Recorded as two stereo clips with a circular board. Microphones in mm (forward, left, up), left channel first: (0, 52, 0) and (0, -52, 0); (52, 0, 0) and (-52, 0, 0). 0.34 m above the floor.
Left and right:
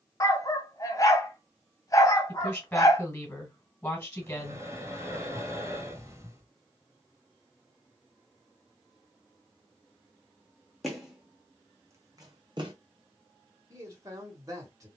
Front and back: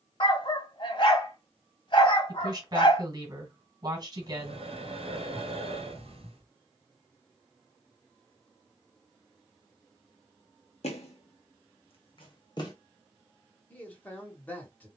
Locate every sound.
0.2 s a dog barking: 35° left, 0.9 m
2.3 s a woman speaking: 155° left, 1.9 m
4.2 s breathing: 155° right, 1.1 m
10.8 s footsteps: straight ahead, 1.2 m; by 12.7 s 50° right, 1.2 m
13.7 s a man speaking: 65° right, 1.2 m